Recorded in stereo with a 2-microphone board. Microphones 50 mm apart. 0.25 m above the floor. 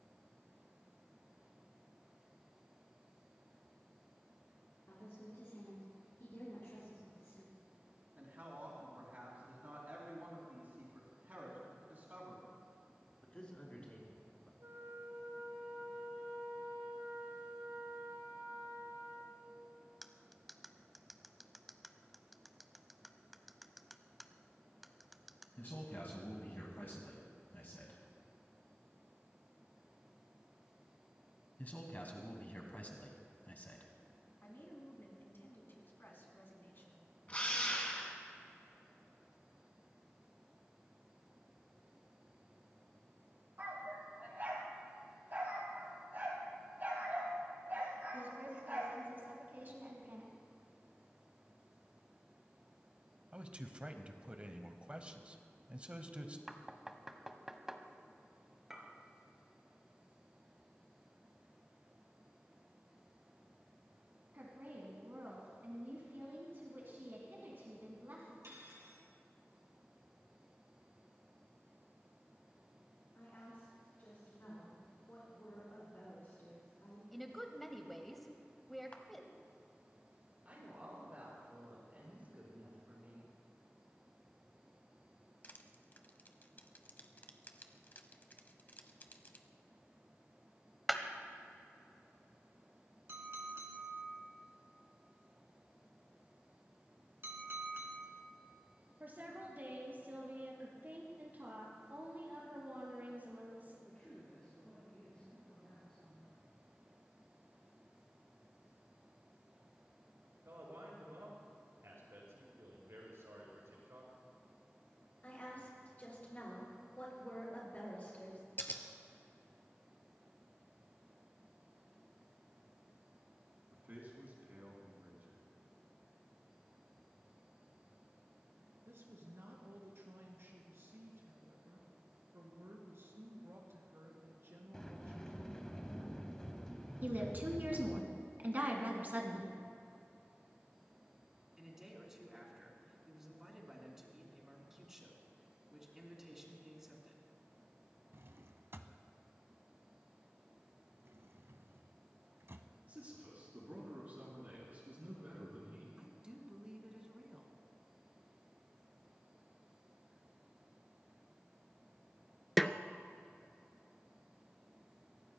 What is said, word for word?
And how often, perhaps, does not every one of these secrets perish with discovery? But this undertaking This whole castle will be here presently, I said. This whole castle will be here presently, I said. I made a movement intended to express resignation. Those words placed into supplication and panic. I was too frightened to put any more questions, and so stood st Her brain whirled, and the new feeling to which she had hitherto been blessed. I asked just now, what were a barrister's own? In a good many ways, we are quit. I know all about Philip, and he's good enough for me. For several days, Sylvia could think and talk only of her wanderings among the sea. The truth is, Chloe is never around somewhere. Fellow wine, well? Asked Betsy, feeling very sorry for TikTok. I asked just now, what were a barrister's? Her face was pale and rigid. This was not all the triumph she received, however. Her word was soon brought to her that General He lived two years more, and died rather suddenly. In a day or two after, he was invited by them to eat a barbecue show, which invitation he accepted. Sisyphus, the brother of Saturninus, was no better than he. I do believe it is real.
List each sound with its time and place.
4.9 s a woman speaking: 50° left (ahead or behind), 4 m
8.2 s a man speaking: 40° right (ahead or behind), 2.5 m
13.2 s a man speaking: 25° left (ahead or behind), 4 m
14.6 s a flute: 75° right (ahead or behind), 6 m
20.0 s cutlery clinking: centre (ahead or behind), 0.7 m
25.6 s a man speaking: 45° left (ahead or behind), 1.9 m
31.6 s a man speaking: 35° left (ahead or behind), 1.5 m
34.4 s a woman speaking: 50° left (ahead or behind), 2.5 m
37.3 s a drill: 30° left (ahead or behind), 2 m
43.6 s a dog barking: 40° right (ahead or behind), 4 m
48.1 s a woman speaking: 45° right (ahead or behind), 1.8 m
53.3 s a man speaking: 25° right (ahead or behind), 1.0 m
56.5 s knocking: 5° right (ahead or behind), 0.9 m
58.7 s a clink: 10° right (ahead or behind), 2.5 m
64.3 s a woman speaking: 45° right (ahead or behind), 2.5 m
68.4 s cutlery clinking: 70° right (ahead or behind), 3.5 m
73.2 s a woman speaking: 45° left (ahead or behind), 3.5 m
77.1 s a woman speaking: centre (ahead or behind), 1.0 m
78.9 s a camera shutter: 30° left (ahead or behind), 1.1 m
80.5 s a woman speaking: 30° right (ahead or behind), 6.5 m
85.4 s crushing: 40° left (ahead or behind), 1.0 m
90.9 s a clap: centre (ahead or behind), 1.1 m
93.1 s a clink: 55° right (ahead or behind), 2 m
99.0 s a woman speaking: 40° right (ahead or behind), 4.5 m
103.8 s a woman speaking: 20° left (ahead or behind), 5.5 m
110.5 s a man speaking: 65° right (ahead or behind), 5 m
115.2 s a woman speaking: 30° left (ahead or behind), 5.5 m
118.6 s scissors: 45° left (ahead or behind), 1.4 m
123.7 s a man speaking: 40° right (ahead or behind), 2.5 m
128.8 s a woman speaking: 60° right (ahead or behind), 3 m
134.7 s a sliding door: 10° left (ahead or behind), 1.0 m
137.0 s a woman speaking: 40° right (ahead or behind), 2.5 m
141.6 s a man speaking: 10° right (ahead or behind), 3 m
148.1 s a drawer: 60° right (ahead or behind), 0.7 m
152.9 s a man speaking: 40° right (ahead or behind), 3.5 m
156.0 s a woman speaking: 20° right (ahead or behind), 2 m
162.6 s a snare drum: 5° left (ahead or behind), 0.5 m